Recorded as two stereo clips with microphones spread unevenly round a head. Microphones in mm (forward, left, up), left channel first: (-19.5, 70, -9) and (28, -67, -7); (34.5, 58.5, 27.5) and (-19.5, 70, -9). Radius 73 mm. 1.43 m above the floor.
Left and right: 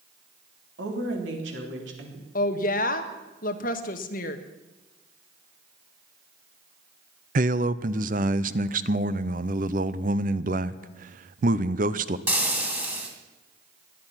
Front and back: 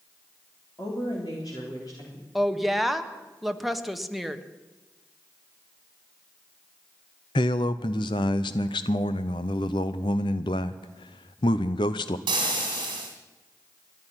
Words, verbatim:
Over in nature, which... Oh, yeah? Lepresto sneered. Hale opened his eyes next morning on the little old woman in black, moving ghostly.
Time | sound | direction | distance
0.8 | a woman speaking | 65° right | 3.5 m
2.4 | a woman speaking | 75° left | 1.4 m
7.3 | a man speaking | 40° right | 0.6 m
12.3 | frying | 145° right | 3 m